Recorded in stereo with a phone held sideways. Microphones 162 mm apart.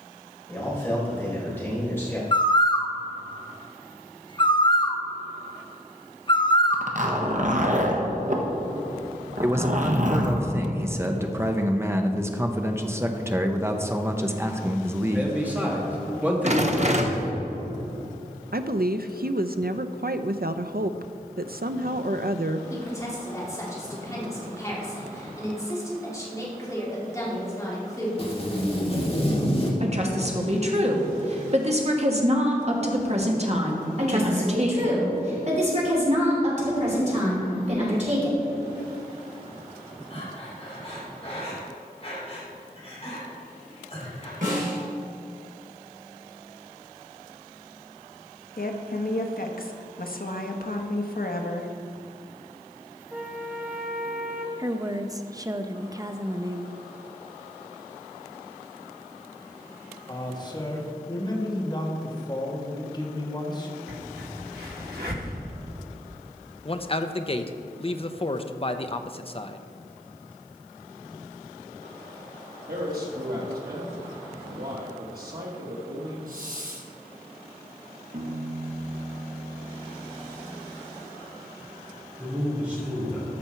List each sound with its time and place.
0.5 s a man speaking: 10° left (ahead or behind), 4 m
2.3 s a bird: 30° left (ahead or behind), 0.6 m
6.7 s a zipper: 55° right (ahead or behind), 1.2 m
9.4 s a man speaking: 15° right (ahead or behind), 0.7 m
15.1 s a man speaking: 10° right (ahead or behind), 2.0 m
16.4 s a rattle: 45° right (ahead or behind), 0.8 m
18.5 s a woman speaking: 75° right (ahead or behind), 0.5 m
22.7 s a woman speaking: 20° left (ahead or behind), 3 m
28.2 s tape being pulled: 40° left (ahead or behind), 1.5 m
29.8 s a woman speaking: 45° right (ahead or behind), 1.5 m
34.0 s a woman speaking: 45° right (ahead or behind), 3.5 m
40.1 s breathing: 40° left (ahead or behind), 3.5 m
44.4 s a snare drum: 55° right (ahead or behind), 3.5 m
48.6 s a woman speaking: 70° left (ahead or behind), 1.1 m
53.1 s a flute: 10° right (ahead or behind), 0.9 m
54.6 s a woman speaking: 25° right (ahead or behind), 0.5 m
60.1 s a man speaking: 30° left (ahead or behind), 1.6 m
63.9 s a crack: 85° right, 1.8 m
66.7 s a man speaking: 35° left (ahead or behind), 0.6 m
72.7 s a man speaking: 75° right (ahead or behind), 1.4 m
76.3 s a hiss: 60° right (ahead or behind), 1.4 m
78.1 s a piano: 65° right (ahead or behind), 1.4 m
82.2 s a man speaking: 10° right (ahead or behind), 3.5 m